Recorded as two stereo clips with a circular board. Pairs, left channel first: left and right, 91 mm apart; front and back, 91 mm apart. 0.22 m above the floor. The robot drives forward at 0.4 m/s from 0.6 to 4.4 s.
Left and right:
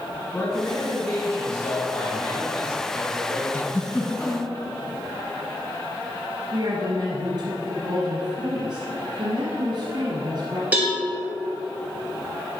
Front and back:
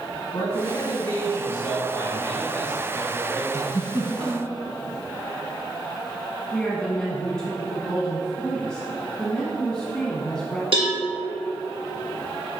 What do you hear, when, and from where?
0.3 s a man speaking: 35° left, 2 m; by 3.4 s 80° left, 1.7 m
3.5 s a giggle: 140° left, 0.7 m; by 4.6 s 155° left, 1.0 m
6.5 s a woman speaking: 80° right, 1.6 m
10.7 s a cowbell: 165° right, 2.5 m